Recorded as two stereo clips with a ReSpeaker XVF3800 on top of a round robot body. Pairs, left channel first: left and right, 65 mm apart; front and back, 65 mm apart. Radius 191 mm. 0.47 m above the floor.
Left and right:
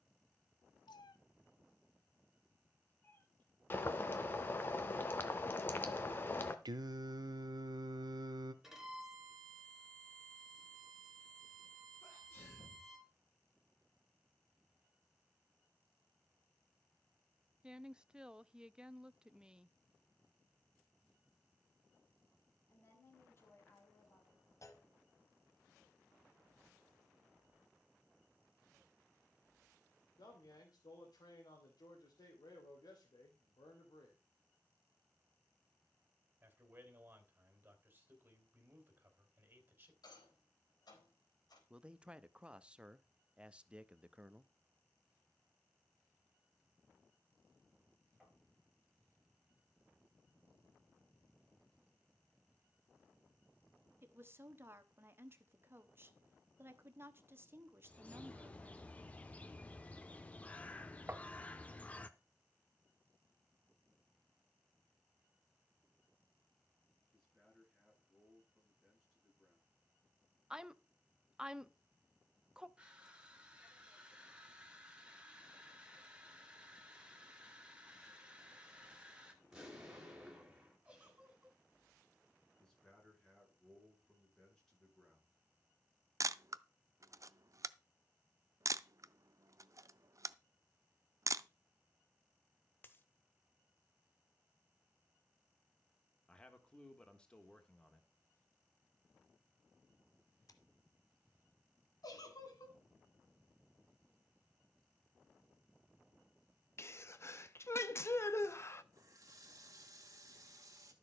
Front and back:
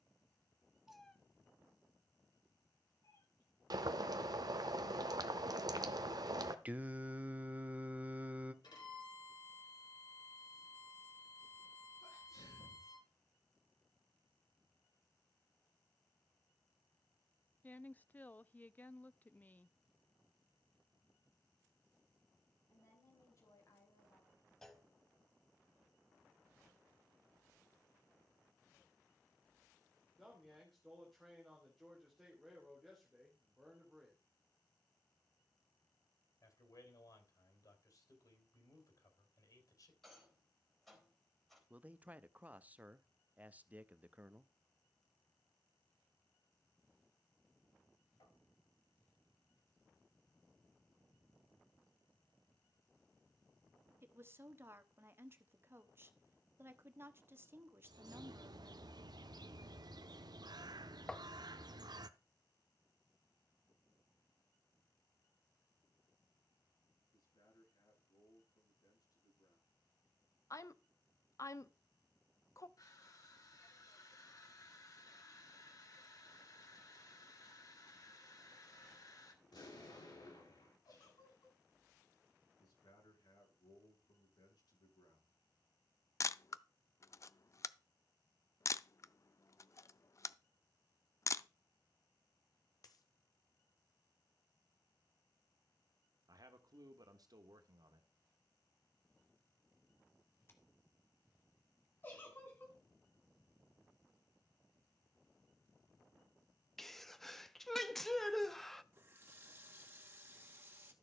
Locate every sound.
0.9 s a cat meowing: 95° left, 0.6 m; by 3.5 s 25° left, 3 m
3.7 s boiling: 150° left, 0.6 m
6.7 s singing: 110° right, 0.7 m
8.6 s a violin: 5° right, 3.5 m
12.0 s a sneeze: 35° left, 6 m
17.6 s a woman speaking: 25° right, 0.7 m
22.7 s a woman speaking: 35° left, 6 m
24.6 s a clunk: 80° left, 1.6 m
30.2 s a man speaking: 90° left, 3 m
36.4 s a man speaking: 30° right, 3.5 m
40.0 s a rattle: 85° left, 4.5 m
41.7 s a man speaking: 145° right, 0.9 m
48.2 s tapping: straight ahead, 9 m
54.0 s a woman speaking: 135° right, 1.5 m
57.8 s a bird: 160° left, 0.6 m
61.1 s tapping: 65° right, 0.6 m
67.1 s a man speaking: 5° left, 9.5 m
70.5 s a woman speaking: 15° right, 0.9 m
72.8 s crushing: 15° right, 2.5 m
79.4 s an explosion: 10° right, 5.5 m
80.8 s a giggle: 15° right, 6.5 m
82.6 s a man speaking: 10° left, 7 m
86.2 s a camera shutter: 45° right, 0.6 m
92.8 s a dropped coin: 30° left, 1.1 m
96.3 s a man speaking: 165° left, 1.5 m
100.5 s scissors: 55° left, 1.1 m
102.0 s a giggle: 60° left, 2.5 m
106.8 s a sneeze: 80° left, 1.2 m
108.9 s a running tap: 125° right, 1.9 m